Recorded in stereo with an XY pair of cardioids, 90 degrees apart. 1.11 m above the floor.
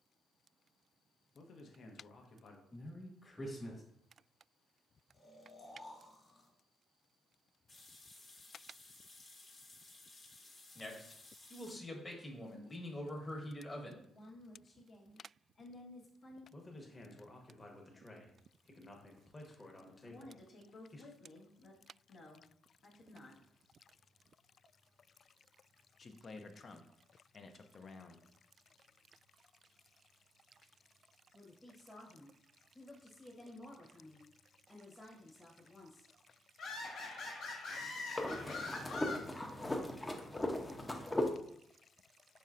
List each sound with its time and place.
1.4 s a man speaking: 60° left, 0.8 m
2.7 s a man speaking: 25° left, 1.5 m
5.1 s snoring: 25° left, 1.6 m
7.7 s a running tap: 40° left, 1.2 m
10.8 s a man speaking: 25° left, 1.2 m
14.1 s a woman speaking: 40° left, 0.9 m
16.5 s a man speaking: 20° left, 1.0 m
20.0 s a woman speaking: 65° left, 1.1 m
26.0 s a man speaking: 45° left, 0.5 m
31.3 s a woman speaking: 5° left, 0.9 m
36.6 s laughter: 70° left, 1.0 m
38.2 s breathing: 15° left, 0.6 m